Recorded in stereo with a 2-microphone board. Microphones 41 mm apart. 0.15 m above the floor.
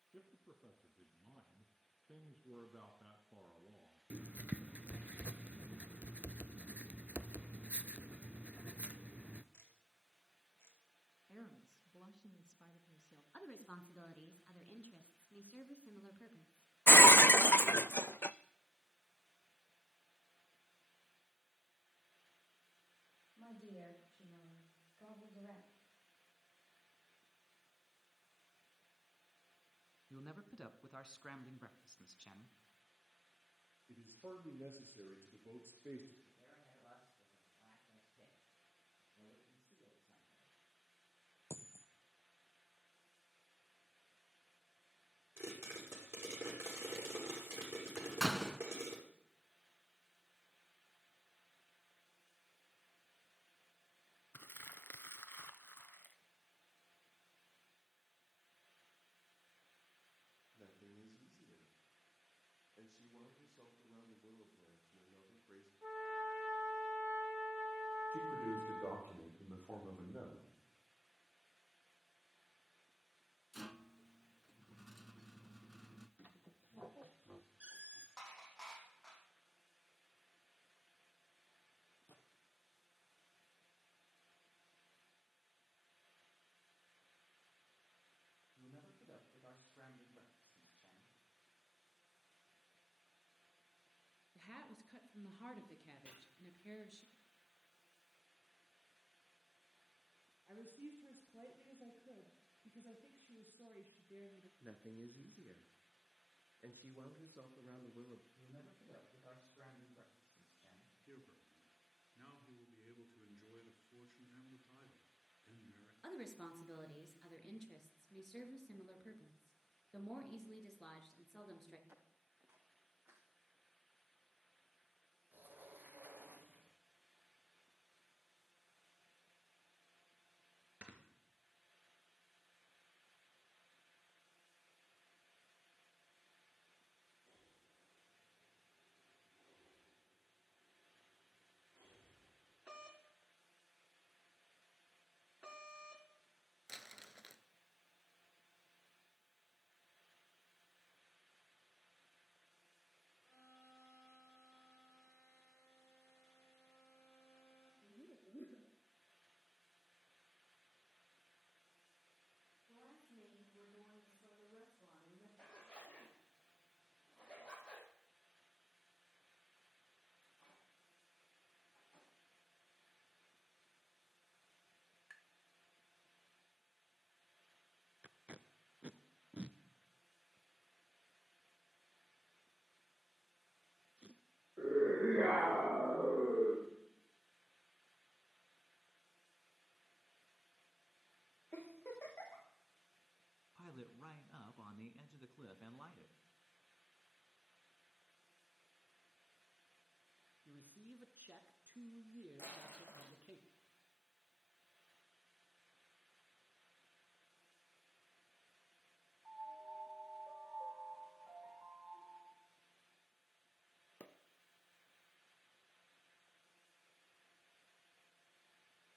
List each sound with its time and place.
0.1 s a man speaking: 10° left (ahead or behind), 1.6 m
4.1 s writing: 35° right (ahead or behind), 0.7 m
9.5 s ticking: 70° left (ahead or behind), 3.5 m
11.3 s a woman speaking: 15° left (ahead or behind), 1.4 m
13.3 s a woman speaking: 30° left (ahead or behind), 1.5 m
16.9 s breaking glass: 60° left (ahead or behind), 0.5 m
23.4 s a woman speaking: 15° right (ahead or behind), 8.5 m
30.1 s a man speaking: 20° right (ahead or behind), 1.1 m
33.9 s a man speaking: 65° right (ahead or behind), 2.5 m
36.2 s a man speaking: 15° right (ahead or behind), 7 m
41.5 s a dropped coin: 70° left (ahead or behind), 0.8 m
45.4 s a pop: 70° right (ahead or behind), 7 m
48.0 s a door slam: centre (ahead or behind), 0.8 m
54.3 s crumpling: 50° left (ahead or behind), 1.1 m
60.5 s a man speaking: 5° right (ahead or behind), 5.5 m
65.8 s a trumpet: 55° right (ahead or behind), 6 m
68.1 s a man speaking: 45° right (ahead or behind), 6 m
73.5 s a rattle: 10° left (ahead or behind), 0.7 m
76.2 s a squeak: 35° right (ahead or behind), 1.2 m
78.2 s dishes clattering: 5° left (ahead or behind), 5.5 m
82.1 s a gunshot: 45° left (ahead or behind), 2.5 m
88.6 s a man speaking: 35° left (ahead or behind), 6 m
94.3 s a woman speaking: 5° right (ahead or behind), 2.5 m
96.0 s chopping: 20° right (ahead or behind), 4 m
100.5 s a woman speaking: 55° right (ahead or behind), 3 m
104.6 s a man speaking: 45° right (ahead or behind), 1.8 m
108.4 s a man speaking: 20° right (ahead or behind), 8 m
111.1 s a man speaking: 15° right (ahead or behind), 2.5 m
116.0 s a woman speaking: 10° left (ahead or behind), 2.5 m
121.9 s footsteps: 80° right, 3.5 m; by 123.2 s 70° right (ahead or behind), 4 m
125.3 s a sliding door: 55° right (ahead or behind), 1.3 m
130.8 s snoring: 35° right (ahead or behind), 3 m
137.3 s breathing: 60° left (ahead or behind), 6 m
142.7 s a doorbell: 30° right (ahead or behind), 1.7 m
146.7 s crumpling: centre (ahead or behind), 0.7 m
153.2 s a violin: 70° left (ahead or behind), 4.5 m
157.8 s laughter: 45° left (ahead or behind), 1.8 m
162.7 s a woman speaking: centre (ahead or behind), 8 m
165.4 s a zipper: 25° left (ahead or behind), 7 m
170.2 s a microwave: 25° left (ahead or behind), 8 m
175.1 s tapping: 10° right (ahead or behind), 0.9 m
178.0 s tape being pulled: 30° right (ahead or behind), 0.6 m
184.6 s a scream: 50° right (ahead or behind), 8.5 m
191.5 s a giggle: 45° left (ahead or behind), 6.5 m
193.6 s a man speaking: 20° right (ahead or behind), 1.2 m
200.4 s a man speaking: 45° right (ahead or behind), 1.9 m
202.4 s crumpling: 45° left (ahead or behind), 6.5 m
209.2 s a piano: 75° right (ahead or behind), 5 m
214.0 s a pop: 40° left (ahead or behind), 0.6 m